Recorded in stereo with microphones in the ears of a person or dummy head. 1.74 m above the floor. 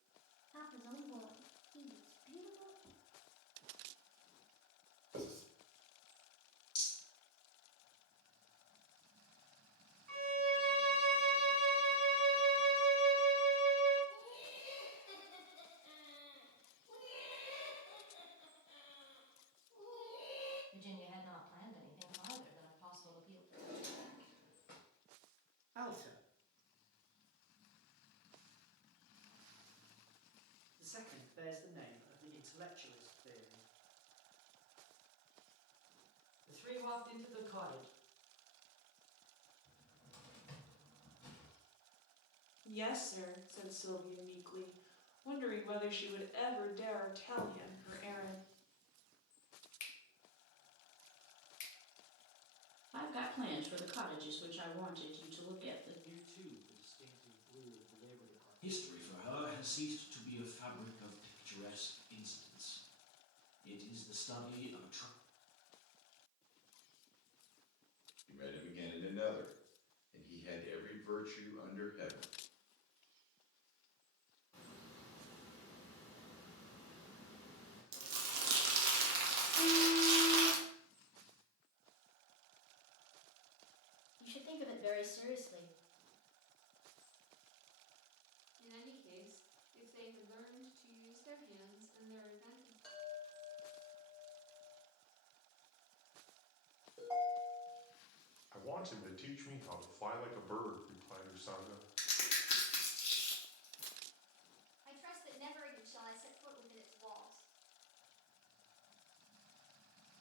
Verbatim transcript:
Papa's own boy. He was beautiful. Virginia had not planned anything farther than a possible appeal to her. Elsa. The second bears the name of the intellectualist theory. The three walked into the cottage. Yes, sir, said Sylvia meekly, wondering whether she would ever dare tell him her errand. I've got plans for the cottages which I wanted you to look at. The... You too, the distinctive blue of the Labour Department. History for her has ceased to be a fabric of picturesque incidents. It is the study of a tr- He met him again in another, and he had every virtue under heaven. You should think of it very seriously. In any case, if they had learned to use their hands and their inventive... I want him to teach me how to fly like a bird, replied Usanga. I trust that never again shall I set foot within its walls.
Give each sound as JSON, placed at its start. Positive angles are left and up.
{"t": 0.5, "sound": "a woman speaking", "side_deg": 20, "distance_m": 0.9}
{"t": 2.8, "sound": "tapping", "side_deg": 10, "distance_m": 1.6}
{"t": 5.1, "sound": "writing", "side_deg": -65, "distance_m": 1.4}
{"t": 6.8, "sound": "a rattle", "side_deg": 30, "distance_m": 1.4}
{"t": 10.1, "sound": "a violin", "side_deg": -50, "distance_m": 1.8}
{"t": 14.1, "sound": "laughter", "side_deg": 40, "distance_m": 1.0}
{"t": 20.7, "sound": "a woman speaking", "side_deg": 10, "distance_m": 1.6}
{"t": 23.5, "sound": "a drawer", "side_deg": 45, "distance_m": 1.5}
{"t": 25.8, "sound": "a man speaking", "side_deg": -55, "distance_m": 0.6}
{"t": 30.8, "sound": "a man speaking", "side_deg": -55, "distance_m": 0.8}
{"t": 36.5, "sound": "a man speaking", "side_deg": -65, "distance_m": 1.5}
{"t": 39.6, "sound": "a cupboard door", "side_deg": 15, "distance_m": 1.5}
{"t": 42.6, "sound": "a woman speaking", "side_deg": 60, "distance_m": 0.9}
{"t": 47.4, "sound": "a finger snap", "side_deg": 55, "distance_m": 0.6}
{"t": 52.9, "sound": "a woman speaking", "side_deg": -40, "distance_m": 0.7}
{"t": 56.0, "sound": "a man speaking", "side_deg": 35, "distance_m": 1.1}
{"t": 58.6, "sound": "a man speaking", "side_deg": 60, "distance_m": 0.7}
{"t": 68.3, "sound": "a man speaking", "side_deg": 60, "distance_m": 0.8}
{"t": 74.5, "sound": "a hiss", "side_deg": 15, "distance_m": 1.8}
{"t": 77.9, "sound": "crumpling", "side_deg": -60, "distance_m": 0.6}
{"t": 79.6, "sound": "an alarm", "side_deg": -45, "distance_m": 1.5}
{"t": 84.2, "sound": "a woman speaking", "side_deg": 75, "distance_m": 0.8}
{"t": 88.6, "sound": "a woman speaking", "side_deg": -65, "distance_m": 0.8}
{"t": 92.8, "sound": "a chime", "side_deg": 5, "distance_m": 0.8}
{"t": 97.0, "sound": "a ringtone", "side_deg": -15, "distance_m": 1.2}
{"t": 98.5, "sound": "a man speaking", "side_deg": 5, "distance_m": 0.7}
{"t": 102.0, "sound": "a crack", "side_deg": 35, "distance_m": 0.9}
{"t": 104.8, "sound": "a woman speaking", "side_deg": -35, "distance_m": 1.1}